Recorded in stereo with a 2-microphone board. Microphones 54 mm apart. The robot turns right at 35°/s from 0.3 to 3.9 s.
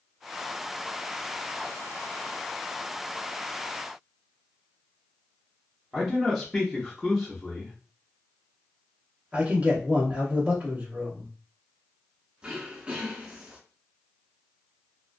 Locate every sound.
5.9 s a man speaking: 5° right (ahead or behind), 0.8 m
9.3 s a man speaking: 25° right (ahead or behind), 1.3 m
12.4 s throat clearing: 20° right (ahead or behind), 0.6 m